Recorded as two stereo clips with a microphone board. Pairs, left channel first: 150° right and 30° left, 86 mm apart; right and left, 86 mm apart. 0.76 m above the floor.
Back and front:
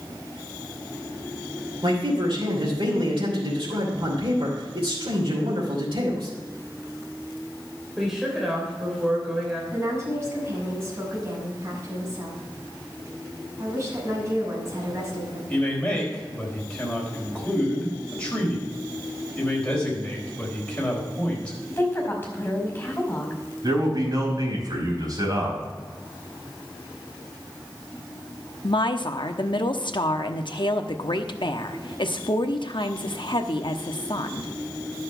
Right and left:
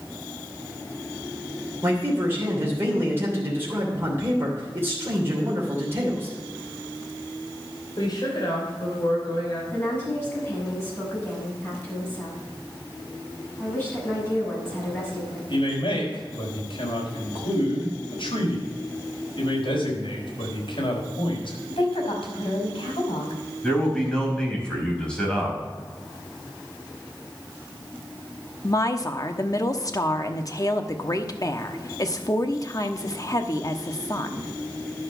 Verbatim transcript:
My feverish hand has vainly attempted to describe upon paper its strange and wonderful details. But he shook it off before going out. The mountaineer's companion spoke again, half to himself. I wish that my dear ones had arrested him. He may make, but he cannot include, a treaty. He may designate, but he cannot appoint. They forgot to put her in the catalog. There will be no need for you to sit up. Mizar, the middle star in the tail of the Great Bear, is forty times as heavy as the sun.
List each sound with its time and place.
1.8 s a man speaking: 25° left, 3 m
8.0 s a woman speaking: 55° right, 3 m
9.7 s a woman speaking: 30° right, 6 m
15.5 s a man speaking: 70° right, 4.5 m
21.7 s a woman speaking: 85° right, 4.5 m
23.6 s a man speaking: 10° right, 4.5 m
28.6 s a woman speaking: 135° right, 1.0 m